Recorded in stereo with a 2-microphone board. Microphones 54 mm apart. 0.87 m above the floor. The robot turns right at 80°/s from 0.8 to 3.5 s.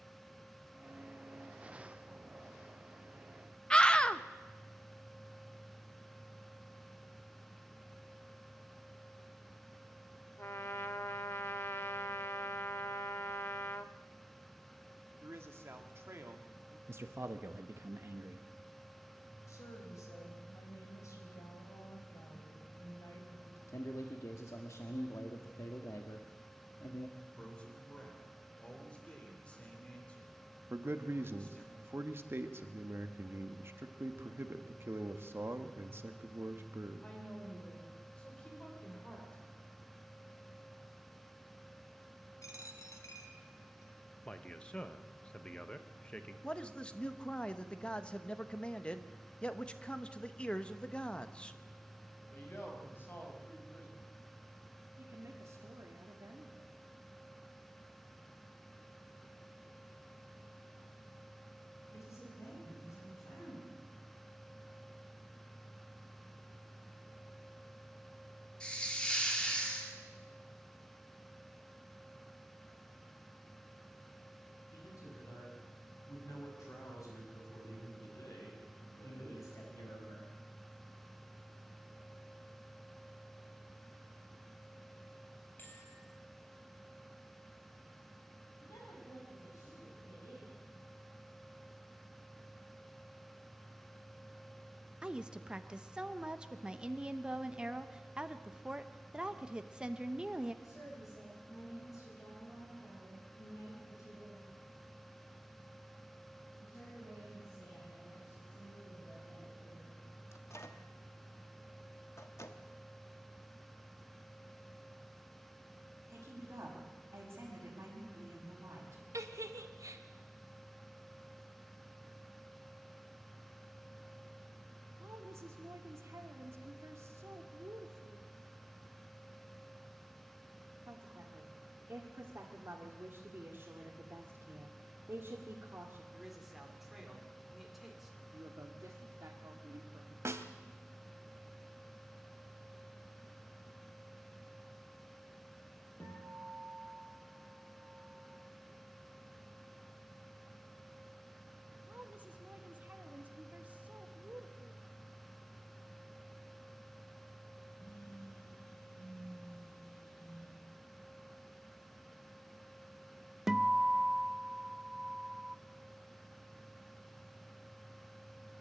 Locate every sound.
3.7 s a scream: 20° left (ahead or behind), 0.5 m
10.4 s a trumpet: 45° left (ahead or behind), 0.7 m
15.2 s a man speaking: 50° right (ahead or behind), 1.8 m
16.9 s a man speaking: 55° right (ahead or behind), 0.9 m
19.5 s a woman speaking: 70° left (ahead or behind), 4.5 m
23.7 s a man speaking: 70° left (ahead or behind), 1.4 m
27.2 s a man speaking: 20° left (ahead or behind), 4 m
30.7 s a man speaking: 45° right (ahead or behind), 1.1 m
37.0 s a woman speaking: 20° left (ahead or behind), 4.5 m
42.4 s a dropped coin: 80° left, 2 m
44.2 s a man speaking: 20° left (ahead or behind), 1.0 m
46.4 s a man speaking: 20° left (ahead or behind), 1.0 m
52.3 s a man speaking: 40° left (ahead or behind), 4 m
55.0 s a woman speaking: 70° right (ahead or behind), 2.0 m
61.9 s a man speaking: 65° left (ahead or behind), 9.5 m
68.6 s a hiss: 20° left (ahead or behind), 2.5 m
74.7 s a man speaking: 85° left, 7 m
79.0 s a man speaking: 75° left (ahead or behind), 5 m
85.6 s a bell: 40° left (ahead or behind), 4 m
88.6 s a woman speaking: 75° left (ahead or behind), 5.5 m
95.0 s a woman speaking: 20° right (ahead or behind), 0.9 m
100.6 s a woman speaking: 80° left, 9 m
106.6 s a woman speaking: 65° left (ahead or behind), 9.5 m
110.3 s a microwave: 65° left (ahead or behind), 1.2 m
116.1 s a woman speaking: 45° right (ahead or behind), 6 m
119.1 s a giggle: 75° right (ahead or behind), 1.1 m
125.0 s a woman speaking: 60° right (ahead or behind), 2.5 m
130.9 s a woman speaking: 45° right (ahead or behind), 1.9 m
136.1 s a man speaking: 5° right (ahead or behind), 2.5 m
138.3 s a woman speaking: 70° right (ahead or behind), 1.5 m
140.2 s a snare drum: 60° right (ahead or behind), 1.2 m
146.0 s a guitar: 45° left (ahead or behind), 6.5 m
151.9 s a woman speaking: 30° right (ahead or behind), 1.3 m
157.8 s a phone buzzing: 40° left (ahead or behind), 10 m
163.5 s a guitar: 5° right (ahead or behind), 0.5 m